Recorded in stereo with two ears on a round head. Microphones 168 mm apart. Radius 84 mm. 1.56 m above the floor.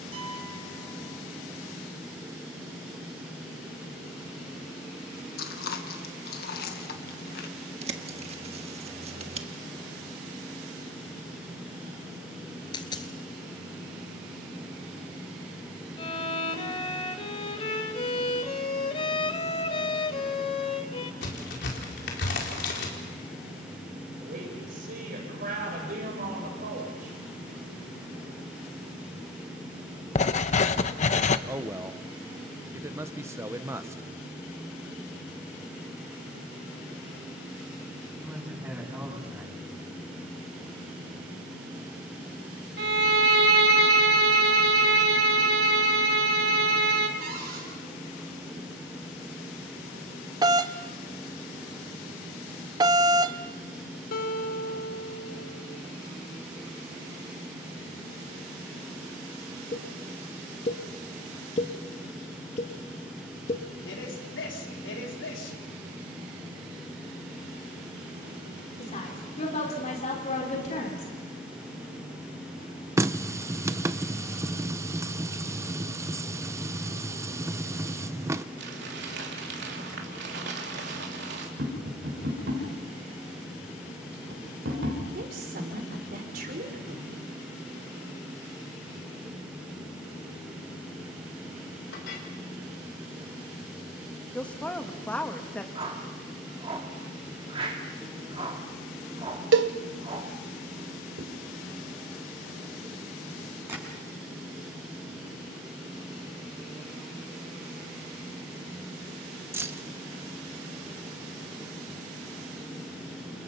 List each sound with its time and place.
0.1 s a piano: 30° right (ahead or behind), 4 m
5.4 s chewing: 55° left (ahead or behind), 1.7 m
7.8 s a bird: 35° right (ahead or behind), 1.4 m
12.7 s a dropped coin: 25° left (ahead or behind), 1.7 m
16.0 s a violin: 30° left (ahead or behind), 1.5 m
21.2 s a crack: 60° left (ahead or behind), 4 m
24.2 s a woman speaking: 45° right (ahead or behind), 6.5 m
30.1 s writing: 40° left (ahead or behind), 0.9 m
31.5 s a man speaking: 15° right (ahead or behind), 1.0 m
38.2 s a man speaking: 10° right (ahead or behind), 9 m
42.8 s a violin: 60° right (ahead or behind), 2.5 m
47.2 s a cupboard door: 55° right (ahead or behind), 9 m
50.4 s a doorbell: 20° right (ahead or behind), 0.6 m
54.1 s a guitar: 45° left (ahead or behind), 1.3 m
59.7 s a pop: 35° left (ahead or behind), 2 m
63.8 s a man speaking: 70° left (ahead or behind), 5 m
68.8 s a woman speaking: 35° left (ahead or behind), 3.5 m
73.0 s a running tap: 15° right (ahead or behind), 0.5 m
78.6 s crumpling: 65° right (ahead or behind), 3 m
81.6 s tapping: 65° right (ahead or behind), 7 m
85.1 s a woman speaking: 50° right (ahead or behind), 4.5 m
91.9 s a clink: 65° left (ahead or behind), 4.5 m
94.3 s a woman speaking: 10° left (ahead or behind), 1.8 m
95.8 s a whoosh: 30° right (ahead or behind), 2.5 m
99.5 s a cowbell: 65° right (ahead or behind), 1.3 m
101.2 s a zipper: 70° right (ahead or behind), 4 m
103.7 s tapping: 15° right (ahead or behind), 6.5 m
109.5 s keys jangling: 15° right (ahead or behind), 0.8 m